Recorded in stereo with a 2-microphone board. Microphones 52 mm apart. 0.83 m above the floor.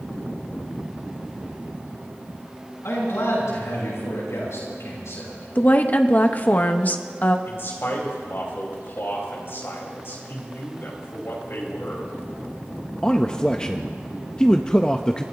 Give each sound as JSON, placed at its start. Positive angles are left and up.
{"t": 2.8, "sound": "a man speaking", "side_deg": 70, "distance_m": 7.5}
{"t": 5.5, "sound": "a woman speaking", "side_deg": 35, "distance_m": 0.8}
{"t": 7.5, "sound": "a man speaking", "side_deg": 55, "distance_m": 4.0}
{"t": 13.0, "sound": "a man speaking", "side_deg": 20, "distance_m": 0.6}